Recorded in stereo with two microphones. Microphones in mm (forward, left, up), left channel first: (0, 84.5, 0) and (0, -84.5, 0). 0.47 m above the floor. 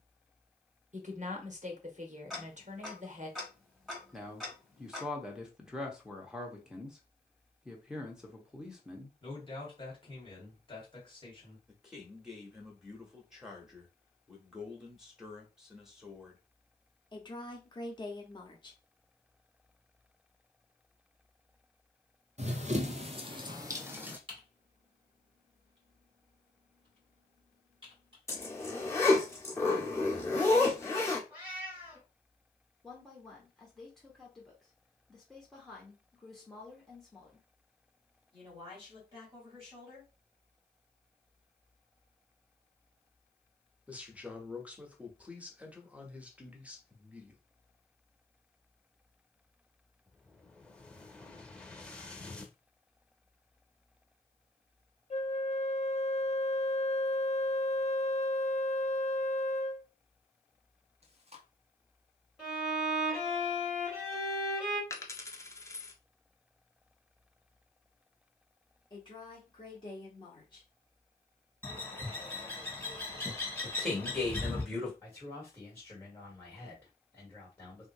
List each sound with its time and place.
0.9 s a woman speaking: 45° right (ahead or behind), 1.0 m
2.3 s ticking: centre (ahead or behind), 1.7 m
4.1 s a man speaking: 5° right (ahead or behind), 0.9 m
9.2 s a man speaking: 30° left (ahead or behind), 1.6 m
11.7 s a man speaking: 5° right (ahead or behind), 0.8 m
17.1 s a woman speaking: 25° left (ahead or behind), 0.8 m
22.4 s running footsteps: 40° right (ahead or behind), 0.7 m; by 24.2 s 10° right (ahead or behind), 0.9 m
24.3 s typing on a keyboard: 30° right (ahead or behind), 1.6 m
28.3 s a zipper: 15° left (ahead or behind), 1.1 m
31.3 s a cat meowing: 10° right (ahead or behind), 2.0 m
32.8 s a woman speaking: centre (ahead or behind), 1.0 m
38.3 s a man speaking: 25° right (ahead or behind), 2 m
43.9 s a man speaking: 10° right (ahead or behind), 0.8 m
50.1 s an explosion: 5° left (ahead or behind), 0.6 m
55.1 s a flute: 40° left (ahead or behind), 0.5 m
61.0 s chewing: 35° right (ahead or behind), 0.8 m
62.4 s a violin: 5° right (ahead or behind), 2 m
64.9 s a dropped coin: 20° left (ahead or behind), 0.6 m
68.9 s a woman speaking: 25° left (ahead or behind), 1.2 m
71.6 s a bird: 10° left (ahead or behind), 1.5 m
73.6 s a man speaking: centre (ahead or behind), 1.9 m
75.0 s a man speaking: 10° left (ahead or behind), 1.8 m